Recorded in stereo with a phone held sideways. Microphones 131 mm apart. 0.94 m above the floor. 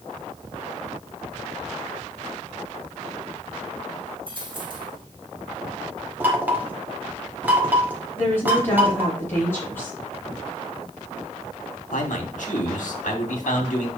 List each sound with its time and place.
4.3 s a dropped coin: 35° right (ahead or behind), 2 m
6.2 s knocking: 10° right (ahead or behind), 1.9 m
8.2 s a woman speaking: 15° left (ahead or behind), 6 m
11.9 s a man speaking: 65° left (ahead or behind), 2.5 m